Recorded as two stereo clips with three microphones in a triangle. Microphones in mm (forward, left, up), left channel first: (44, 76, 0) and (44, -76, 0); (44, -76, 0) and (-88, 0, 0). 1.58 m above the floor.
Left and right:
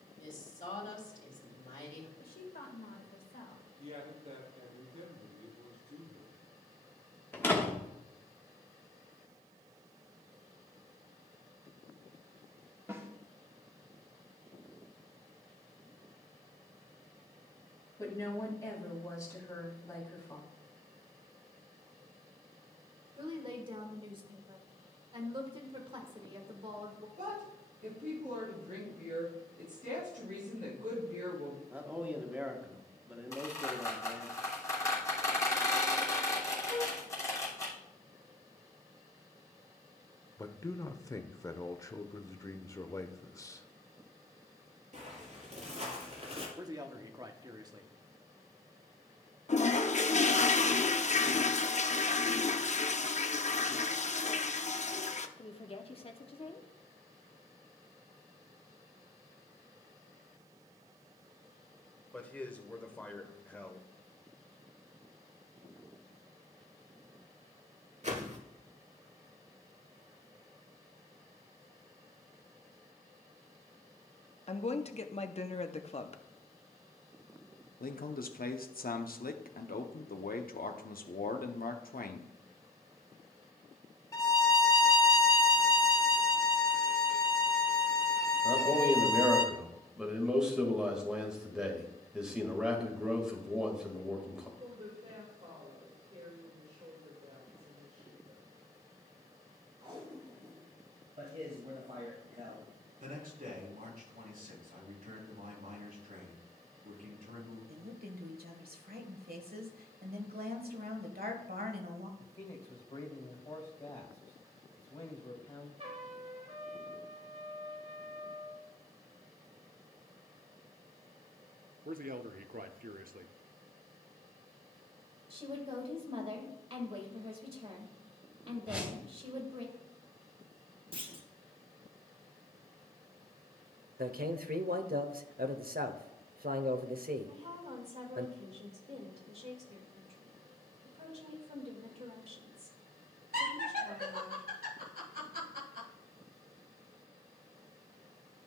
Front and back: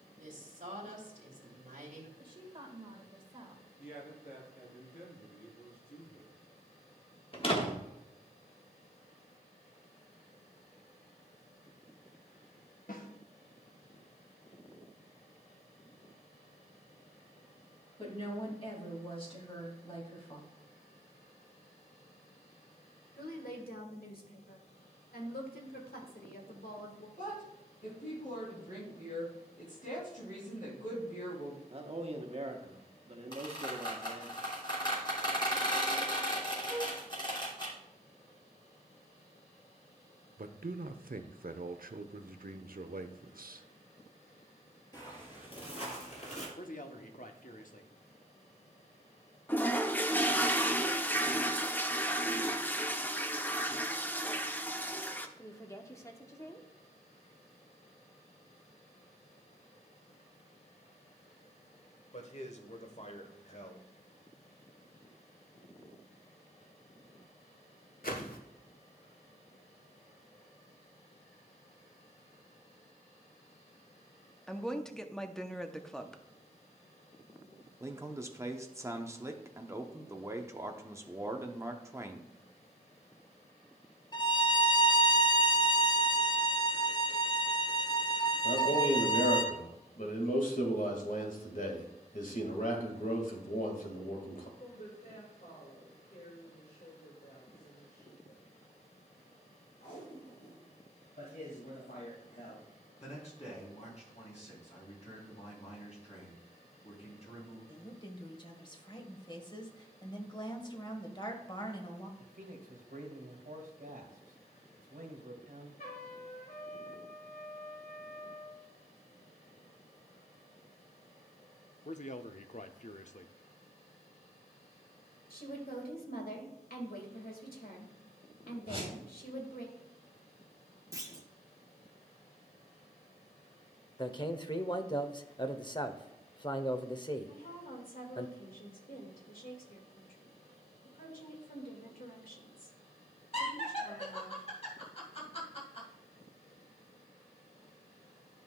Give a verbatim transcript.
This sawdust is mighty. But she thought not of herself. He added that every memory was due her. But no one ever was to her like her father. Lily laid down the newspaper and looked in perplexity at the bald wolf. But if people are to drink beer, it stands to reason that good beer will... Not only in America, but in most of the land. But do not think that all children's dreams are like this. Where's the elder? He cried furiously. Do you forget you said such a thing? But his were the fire of hell. I'm going to get my dinner at the club. Lincoln displaced Sam Slick and opened the way to Artemus Ward and Mark Twain. Not only in America, but in most civilized lands today, has seen a rapid growth of warmth in the working class. But his were the fire of hell. The next day, March twenty-sixth, I returned to my miner's trade, working to remove... They looked into each other's frightened faces and then glanced around the dark barn in a long... Phoenix was breathing in hoarse gasps. Its wings were pounding. Where's the elder? He cried furiously. She would go to his mother and wait for his return, and then she would bring... There came three white doves out of the south, flying over the sea. We have on several and occasions been to the Shakespeare country, approaching it from different directions.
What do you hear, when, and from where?
0.2 s a woman speaking: 120° left, 2.5 m
2.2 s a woman speaking: 95° left, 1.8 m
3.8 s a man speaking: 45° right, 4 m
7.3 s a door slam: 15° left, 1.3 m
12.9 s a snare drum: 15° right, 1.0 m
18.0 s a woman speaking: 20° left, 2.5 m
23.2 s a woman speaking: 35° right, 1.5 m
27.2 s a woman speaking: 60° right, 2.5 m
31.7 s a man speaking: 170° right, 1.0 m
33.3 s a squeak: 25° left, 3 m
36.7 s a flute: 90° left, 1.9 m
40.4 s a man speaking: 155° left, 0.6 m
44.9 s footsteps: 85° right, 2.5 m; by 46.5 s 50° right, 2.5 m
46.6 s a man speaking: 25° right, 0.9 m
49.5 s a toilet flushing: 45° left, 0.5 m
55.4 s a woman speaking: 40° left, 0.8 m
62.1 s a man speaking: 10° left, 1.1 m
68.0 s a whoosh: 50° right, 1.1 m
74.5 s a woman speaking: 55° left, 0.6 m
77.8 s a man speaking: 80° left, 0.7 m
84.1 s a violin: 25° left, 0.8 m
88.4 s a man speaking: 5° right, 1.9 m
94.6 s a woman speaking: 50° right, 2 m
99.8 s tape being pulled: 35° right, 2 m
101.2 s a man speaking: 45° right, 2 m
103.0 s a man speaking: 70° right, 3 m
107.7 s a woman speaking: 90° right, 1.3 m
112.2 s a man speaking: 145° left, 1.9 m
115.8 s a trumpet: 45° right, 2.5 m
121.8 s a man speaking: 70° right, 0.5 m
125.3 s a woman speaking: 40° right, 1.8 m
128.7 s a whoosh: 170° right, 1.7 m
130.9 s a clunk: 140° right, 0.8 m
134.0 s a man speaking: 90° right, 0.7 m
137.3 s a woman speaking: 45° right, 1.9 m
143.3 s laughter: 80° right, 2.0 m